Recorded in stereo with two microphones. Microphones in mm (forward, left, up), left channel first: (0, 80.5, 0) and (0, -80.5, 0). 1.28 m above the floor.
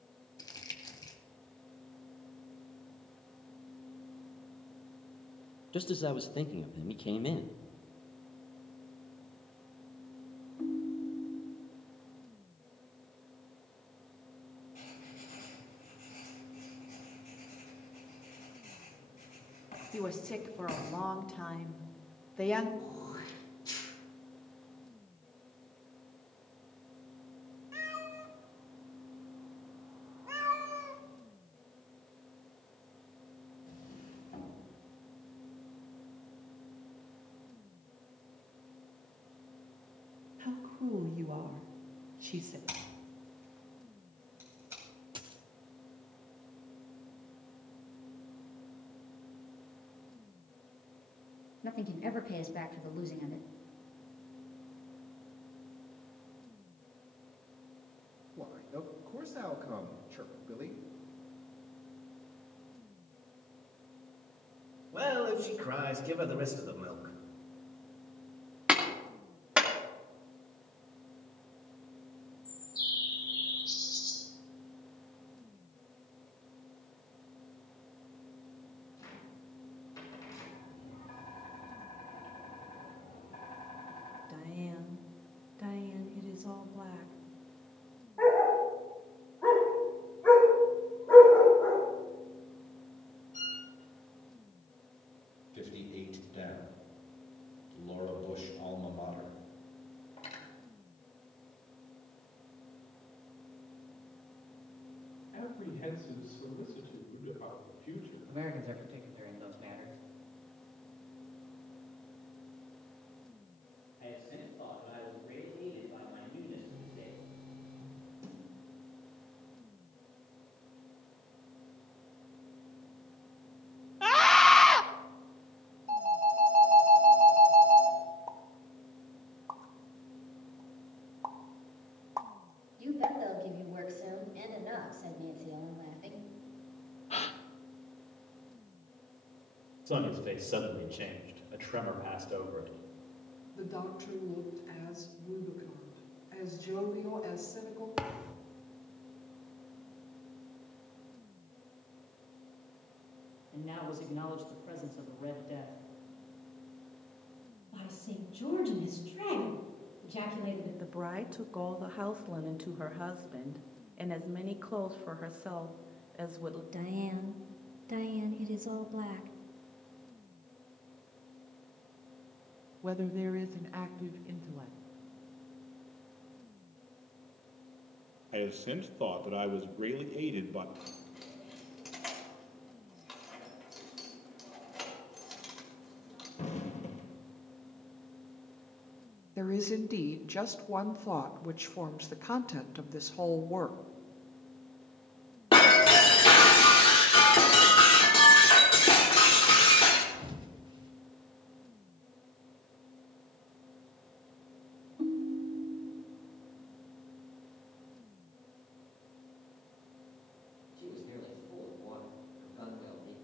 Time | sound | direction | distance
0.4 | crumpling | 25° left (ahead or behind) | 1.3 m
5.7 | a man speaking | 35° left (ahead or behind) | 0.8 m
10.6 | a ringtone | 10° left (ahead or behind) | 0.8 m
14.8 | writing | 65° left (ahead or behind) | 8 m
19.9 | a woman speaking | 5° left (ahead or behind) | 1.5 m
22.8 | throat clearing | 30° left (ahead or behind) | 3 m
27.7 | a cat meowing | 20° right (ahead or behind) | 1.3 m
33.7 | a drawer | 70° left (ahead or behind) | 4.5 m
40.4 | a woman speaking | 60° right (ahead or behind) | 0.9 m
42.7 | scissors | 15° right (ahead or behind) | 5 m
45.1 | a dropped coin | 30° right (ahead or behind) | 0.9 m
51.6 | a woman speaking | 85° left | 1.3 m
58.4 | a man speaking | 15° right (ahead or behind) | 1.2 m
64.9 | a man speaking | 20° right (ahead or behind) | 3 m
68.7 | a clap | 10° right (ahead or behind) | 2 m
72.5 | a bird | 25° left (ahead or behind) | 2.5 m
79.0 | a cupboard door | 25° left (ahead or behind) | 5.5 m
80.5 | tapping | 75° left (ahead or behind) | 7 m
84.3 | a woman speaking | 10° right (ahead or behind) | 1.7 m
88.2 | a dog barking | 10° left (ahead or behind) | 6.5 m
93.3 | a violin | 60° left (ahead or behind) | 5.5 m
95.5 | a man speaking | 50° left (ahead or behind) | 4.5 m
100.2 | cutlery clinking | 45° left (ahead or behind) | 3 m
105.3 | a man speaking | 70° left (ahead or behind) | 8.5 m
108.3 | a man speaking | 45° right (ahead or behind) | 1.9 m
114.0 | a man speaking | 80° left | 4.5 m
116.5 | a phone buzzing | 75° right (ahead or behind) | 1.7 m
118.2 | a snare drum | 20° right (ahead or behind) | 2.5 m
124.0 | a scream | 5° left (ahead or behind) | 0.9 m
125.9 | a phone ringing | 50° right (ahead or behind) | 2.5 m
128.3 | a pop | 20° right (ahead or behind) | 0.7 m
132.8 | a woman speaking | 70° right (ahead or behind) | 4 m
137.1 | a gasp | 45° left (ahead or behind) | 0.6 m
139.9 | a man speaking | 90° right | 3.5 m
143.5 | a woman speaking | 25° left (ahead or behind) | 4.5 m
148.0 | a thud | 5° right (ahead or behind) | 0.7 m
153.5 | a man speaking | 50° left (ahead or behind) | 2.0 m
157.7 | a woman speaking | 45° left (ahead or behind) | 7 m
160.8 | a woman speaking | 10° right (ahead or behind) | 1.2 m
166.7 | a woman speaking | 65° right (ahead or behind) | 1.0 m
172.8 | a woman speaking | 15° right (ahead or behind) | 0.6 m
178.3 | a man speaking | 45° right (ahead or behind) | 0.8 m
180.8 | keys jangling | centre (ahead or behind) | 3.5 m
186.4 | an explosion | 50° left (ahead or behind) | 1.0 m
189.4 | a woman speaking | 15° left (ahead or behind) | 0.8 m
195.5 | breaking glass | 35° left (ahead or behind) | 1.9 m
200.1 | a thud | 30° right (ahead or behind) | 1.1 m
205.0 | a ringtone | 40° right (ahead or behind) | 1.1 m
210.8 | a man speaking | 30° left (ahead or behind) | 8 m